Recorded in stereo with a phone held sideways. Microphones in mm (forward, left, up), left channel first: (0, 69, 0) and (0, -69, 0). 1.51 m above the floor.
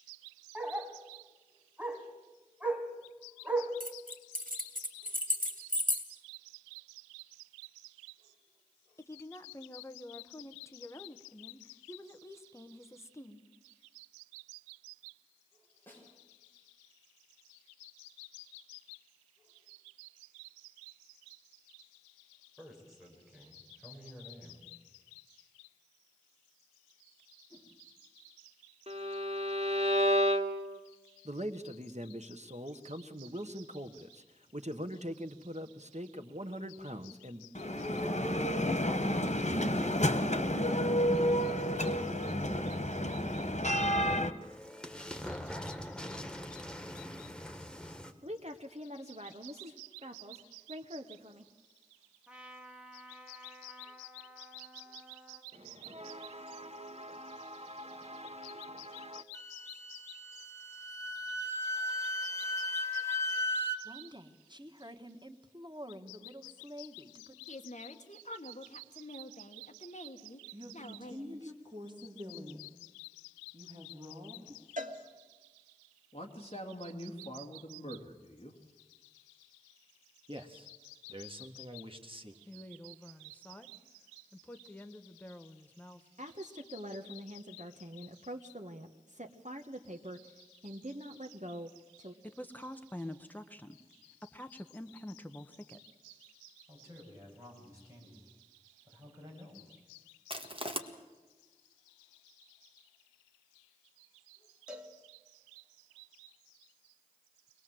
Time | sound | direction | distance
0.6 | a dog barking | 10° right (ahead or behind) | 2.5 m
3.8 | keys jangling | 80° right | 2.5 m
9.0 | a woman speaking | 20° left (ahead or behind) | 1.2 m
15.9 | a snare drum | 15° left (ahead or behind) | 6.5 m
22.6 | a man speaking | centre (ahead or behind) | 8 m
27.5 | a whoosh | 15° left (ahead or behind) | 4 m
28.9 | a violin | 50° right (ahead or behind) | 1.5 m
31.2 | a man speaking | 55° right (ahead or behind) | 1.1 m
37.5 | a bell | 60° left (ahead or behind) | 1.2 m
44.4 | an explosion | 5° left (ahead or behind) | 1.4 m
48.2 | a woman speaking | 50° right (ahead or behind) | 1.1 m
52.3 | a trumpet | 5° right (ahead or behind) | 2 m
55.5 | a bell | 50° right (ahead or behind) | 0.9 m
59.3 | a flute | 20° left (ahead or behind) | 2.5 m
63.9 | a woman speaking | 35° right (ahead or behind) | 1.4 m
67.5 | a woman speaking | 60° left (ahead or behind) | 1.5 m
70.5 | a woman speaking | 35° right (ahead or behind) | 3 m
74.8 | a cowbell | 70° right (ahead or behind) | 2 m
76.1 | a man speaking | 45° left (ahead or behind) | 3 m
80.3 | a man speaking | 40° right (ahead or behind) | 1.9 m
82.5 | a woman speaking | 10° left (ahead or behind) | 1.0 m
86.2 | a woman speaking | 60° right (ahead or behind) | 1.2 m
92.2 | a woman speaking | 15° left (ahead or behind) | 1.0 m
96.7 | a man speaking | 20° right (ahead or behind) | 9 m
100.3 | crushing | 40° right (ahead or behind) | 1.7 m
104.7 | a cowbell | 5° right (ahead or behind) | 3 m